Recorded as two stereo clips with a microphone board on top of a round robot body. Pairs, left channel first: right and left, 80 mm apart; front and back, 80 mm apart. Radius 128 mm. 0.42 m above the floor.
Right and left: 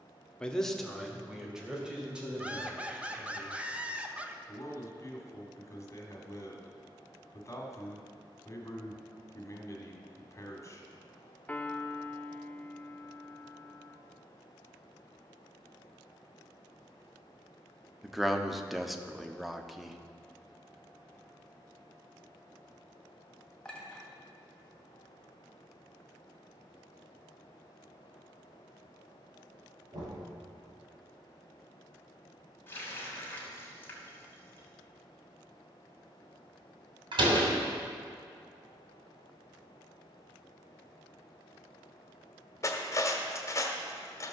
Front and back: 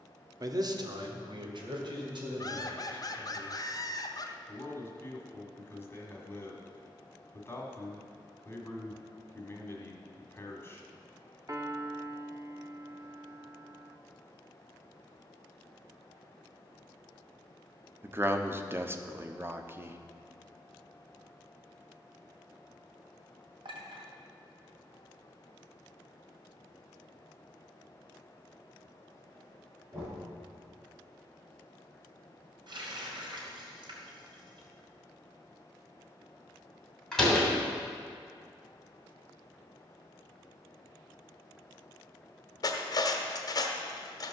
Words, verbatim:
By this time, we have drifted into the night. Right. The world is beautiful because they have lived. Without them, labor humanity would perish. The ground was desperately rocky.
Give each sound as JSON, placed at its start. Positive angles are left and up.
{"t": 0.4, "sound": "a man speaking", "azimuth_deg": -165, "distance_m": 1.2}
{"t": 2.4, "sound": "laughter", "azimuth_deg": 20, "distance_m": 1.3}
{"t": 4.5, "sound": "a man speaking", "azimuth_deg": -50, "distance_m": 1.7}
{"t": 11.5, "sound": "a piano", "azimuth_deg": -155, "distance_m": 1.0}
{"t": 18.0, "sound": "a man speaking", "azimuth_deg": 175, "distance_m": 1.0}
{"t": 23.6, "sound": "a clink", "azimuth_deg": -170, "distance_m": 2.5}
{"t": 29.9, "sound": "knocking", "azimuth_deg": 125, "distance_m": 5.0}
{"t": 32.7, "sound": "a running tap", "azimuth_deg": -155, "distance_m": 2.5}
{"t": 37.1, "sound": "a door slam", "azimuth_deg": 85, "distance_m": 3.0}
{"t": 42.6, "sound": "cutlery clinking", "azimuth_deg": -40, "distance_m": 1.2}